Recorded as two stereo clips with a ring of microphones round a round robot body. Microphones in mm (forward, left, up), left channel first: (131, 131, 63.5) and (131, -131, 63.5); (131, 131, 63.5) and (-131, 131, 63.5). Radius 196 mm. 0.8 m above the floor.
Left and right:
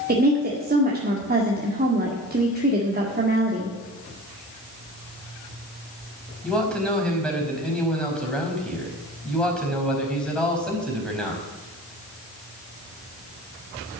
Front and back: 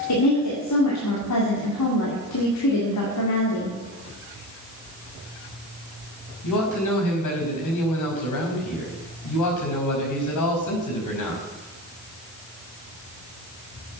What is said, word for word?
It makes it so much more pleasant and homelike to be treated without formality. You ought to know him better than anyone else around here. You ought to know whether he's at all sensitive or not.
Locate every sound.
0.1 s a woman speaking: 35° right, 2 m
6.4 s a man speaking: 5° left, 5 m